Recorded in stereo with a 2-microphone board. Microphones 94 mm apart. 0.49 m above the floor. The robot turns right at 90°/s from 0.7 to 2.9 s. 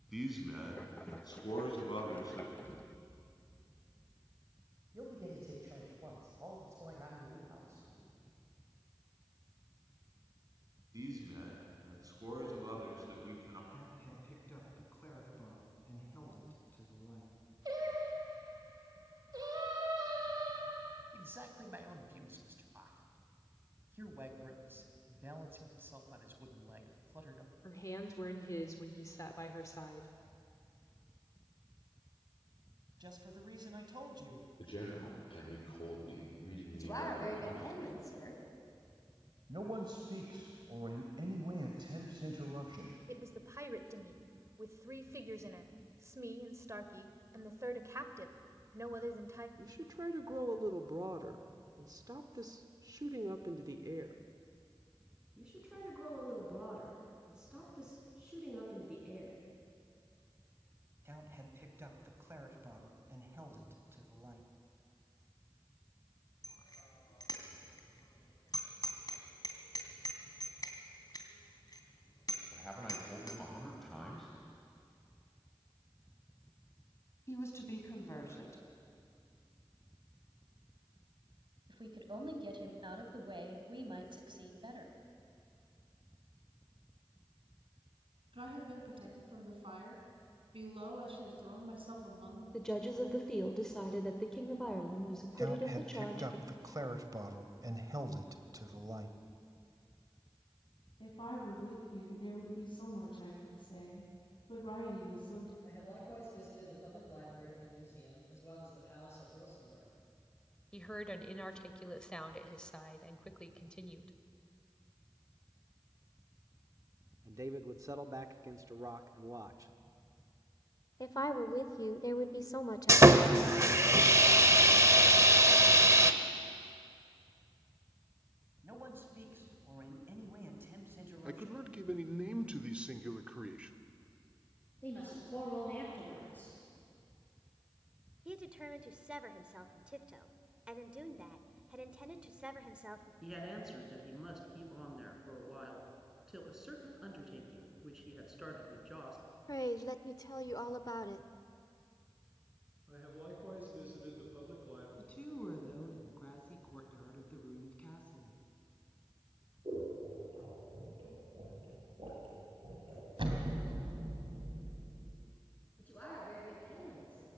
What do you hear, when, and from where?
0.1 s a man speaking: straight ahead, 3.5 m; by 2.5 s 160° left, 3.5 m
2.6 s an explosion: 20° left (ahead or behind), 4.5 m; by 4.5 s 45° left (ahead or behind), 4.5 m
4.9 s a man speaking: 30° right (ahead or behind), 3.5 m
10.9 s a man speaking: 40° right (ahead or behind), 4.5 m
13.7 s a man speaking: 20° left (ahead or behind), 6 m
17.6 s singing: 45° right (ahead or behind), 2.5 m
21.1 s a man speaking: 25° right (ahead or behind), 3 m
27.6 s a woman speaking: 35° left (ahead or behind), 1.5 m
33.0 s a man speaking: 50° right (ahead or behind), 3 m
34.6 s a man speaking: 65° left (ahead or behind), 9 m
36.7 s a woman speaking: 35° left (ahead or behind), 4 m
39.5 s a man speaking: 60° right (ahead or behind), 2 m
43.1 s a woman speaking: 30° right (ahead or behind), 1.8 m
49.6 s a woman speaking: 40° right (ahead or behind), 1.3 m
55.4 s a woman speaking: 10° right (ahead or behind), 4.5 m
61.0 s a man speaking: 25° right (ahead or behind), 3.5 m
66.4 s a bicycle bell: 45° left (ahead or behind), 2.5 m
72.5 s a man speaking: 5° left (ahead or behind), 3 m
77.3 s a woman speaking: 30° left (ahead or behind), 3.5 m
81.7 s a woman speaking: 60° right (ahead or behind), 3.5 m
88.3 s a woman speaking: 75° right (ahead or behind), 5 m
92.5 s a woman speaking: 5° left (ahead or behind), 1.5 m
95.4 s a man speaking: 40° right (ahead or behind), 2.0 m
101.0 s a woman speaking: 65° left (ahead or behind), 4.5 m
105.6 s a man speaking: 25° left (ahead or behind), 8.5 m
110.7 s a woman speaking: 10° left (ahead or behind), 1.9 m
117.2 s a man speaking: 35° right (ahead or behind), 1.1 m
121.0 s a woman speaking: 40° left (ahead or behind), 1.3 m
122.9 s sawing: 30° right (ahead or behind), 1.1 m
128.6 s a man speaking: 25° right (ahead or behind), 3.5 m
131.2 s a man speaking: 10° right (ahead or behind), 1.4 m
134.8 s a woman speaking: 15° left (ahead or behind), 7.5 m
138.2 s a woman speaking: 10° right (ahead or behind), 1.6 m
143.2 s a woman speaking: 5° right (ahead or behind), 5 m
149.5 s a woman speaking: 45° left (ahead or behind), 1.0 m
152.9 s a man speaking: 20° right (ahead or behind), 6.5 m
155.0 s a woman speaking: 15° left (ahead or behind), 4 m
159.7 s scissors: 70° right (ahead or behind), 8 m
163.2 s an explosion: 65° right (ahead or behind), 3 m
165.8 s a woman speaking: 15° left (ahead or behind), 6.5 m